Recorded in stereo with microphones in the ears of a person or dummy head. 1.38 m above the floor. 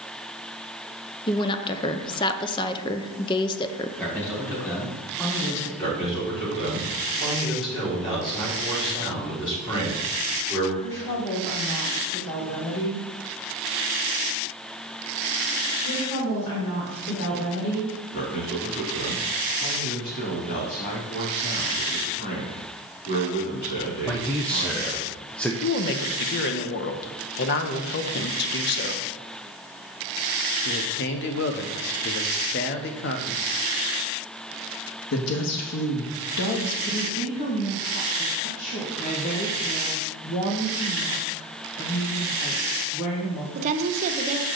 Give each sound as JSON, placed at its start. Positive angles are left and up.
{"t": 1.3, "sound": "a woman speaking", "side_deg": 25, "distance_m": 0.6}
{"t": 4.0, "sound": "a man speaking", "side_deg": 15, "distance_m": 4.0}
{"t": 5.8, "sound": "a man speaking", "side_deg": 25, "distance_m": 4.0}
{"t": 10.8, "sound": "a woman speaking", "side_deg": 60, "distance_m": 2.0}
{"t": 15.8, "sound": "a woman speaking", "side_deg": 65, "distance_m": 3.5}
{"t": 18.1, "sound": "a man speaking", "side_deg": 50, "distance_m": 3.0}
{"t": 24.1, "sound": "a man speaking", "side_deg": 5, "distance_m": 0.7}
{"t": 25.6, "sound": "a woman speaking", "side_deg": 60, "distance_m": 0.9}
{"t": 30.6, "sound": "a man speaking", "side_deg": 50, "distance_m": 0.8}
{"t": 35.1, "sound": "a woman speaking", "side_deg": 80, "distance_m": 1.4}
{"t": 36.9, "sound": "a woman speaking", "side_deg": 50, "distance_m": 1.7}
{"t": 43.5, "sound": "a woman speaking", "side_deg": -35, "distance_m": 1.1}